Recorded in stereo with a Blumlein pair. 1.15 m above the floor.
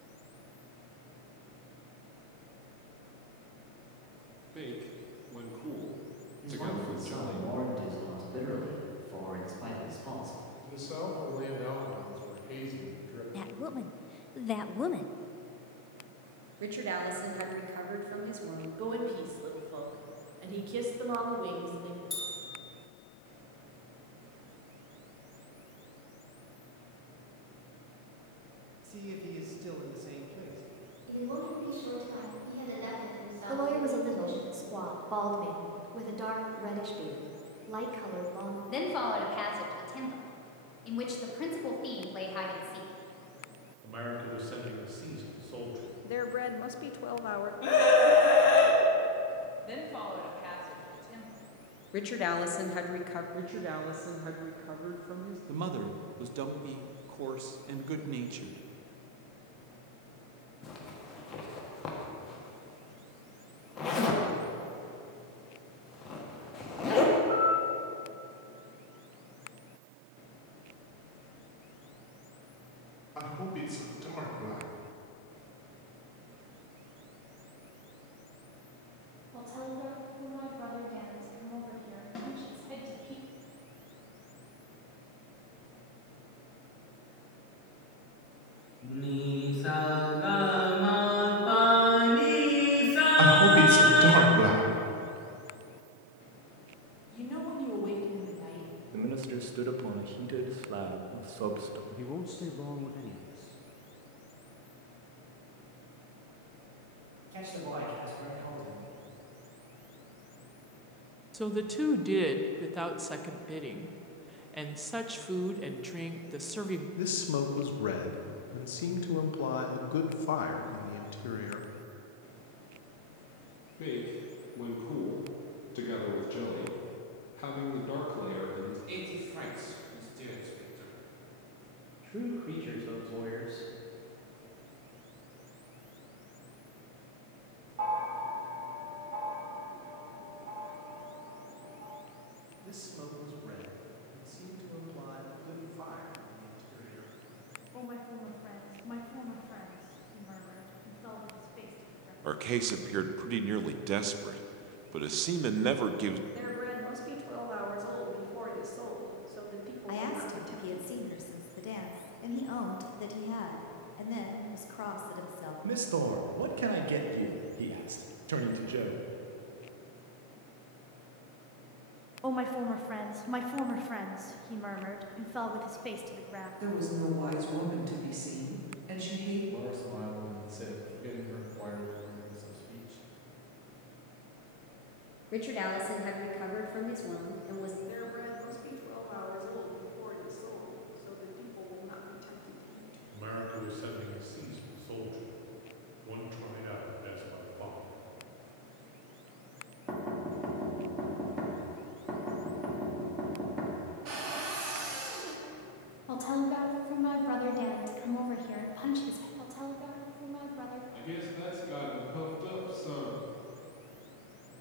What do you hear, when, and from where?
4.5 s a man speaking: 15° right, 1.4 m
6.4 s a man speaking: 15° right, 3 m
10.6 s a man speaking: 35° left, 2 m
13.3 s a woman speaking: 20° left, 0.5 m
16.6 s a woman speaking: 60° right, 1.0 m
18.8 s a woman speaking: 45° right, 1.4 m
22.1 s a bell: straight ahead, 2.5 m
28.8 s a man speaking: 35° right, 1.0 m
31.1 s a woman speaking: 65° right, 2.5 m
33.5 s a woman speaking: 20° right, 1.6 m
38.7 s a woman speaking: 20° left, 1.8 m
43.8 s a man speaking: 30° right, 2.0 m
46.0 s a woman speaking: 55° left, 0.6 m
47.6 s a scream: 45° left, 1.6 m
49.6 s a woman speaking: 5° left, 2.5 m
51.9 s a woman speaking: 35° left, 0.8 m
53.3 s a woman speaking: 40° right, 0.6 m
55.5 s a man speaking: 50° right, 0.7 m
60.6 s a zipper: 20° left, 1.2 m
67.3 s a piano: 55° right, 2.5 m
73.2 s a man speaking: 10° left, 3 m
79.3 s a woman speaking: 25° right, 2.0 m
82.2 s a snare drum: 20° left, 1.9 m
88.8 s singing: 20° left, 2.5 m
93.2 s a man speaking: 50° right, 1.1 m
97.1 s a woman speaking: 25° left, 2 m
98.9 s a man speaking: 50° right, 0.8 m
101.9 s a man speaking: 25° left, 0.5 m
107.3 s a man speaking: 55° right, 3 m
111.3 s a woman speaking: 5° right, 0.6 m
117.0 s a man speaking: 60° left, 0.8 m
123.8 s a man speaking: 50° left, 1.1 m
128.9 s a man speaking: 35° right, 3 m
132.0 s a man speaking: 5° right, 1.4 m
137.8 s a bell: 55° right, 2.5 m
142.6 s a man speaking: 30° right, 1.9 m
147.7 s a woman speaking: 25° left, 1.0 m
152.2 s a man speaking: 40° right, 0.5 m
156.3 s a woman speaking: 20° right, 1.8 m
159.9 s a woman speaking: 55° left, 1.1 m
165.6 s a man speaking: 65° right, 0.6 m
172.2 s a woman speaking: 5° right, 1.1 m
176.6 s a woman speaking: 45° right, 1.9 m
179.5 s a man speaking: 15° right, 2.5 m
185.3 s a woman speaking: 35° left, 0.9 m
187.8 s a woman speaking: 55° left, 1.5 m
193.1 s a man speaking: 50° right, 1.7 m
199.9 s knocking: 15° right, 1.9 m
204.1 s a cupboard door: 40° right, 1.4 m
206.1 s a woman speaking: 50° left, 1.3 m
209.4 s a woman speaking: 20° right, 1.8 m
210.9 s a man speaking: 25° left, 2.5 m